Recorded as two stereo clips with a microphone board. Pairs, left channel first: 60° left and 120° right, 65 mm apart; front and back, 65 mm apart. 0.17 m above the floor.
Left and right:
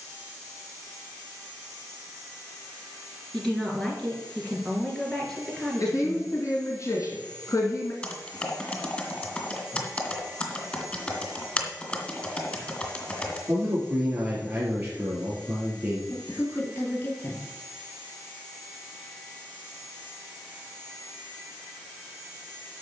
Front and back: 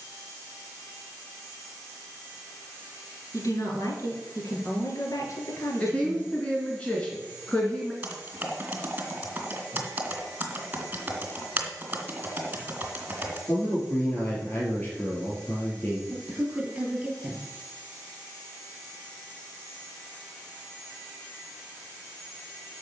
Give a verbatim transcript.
You do not like it. You can only go back to the cottage. If he was to be a magician, could he make... A little green-eyed Irish girl on a date. But who could ever get them?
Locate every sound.
3.3 s a woman speaking: 20° right, 3 m
5.8 s a woman speaking: 70° left, 2.5 m
8.0 s typing on a keyboard: 120° left, 2 m
13.5 s a man speaking: 60° right, 4 m
16.1 s a man speaking: 105° left, 3.5 m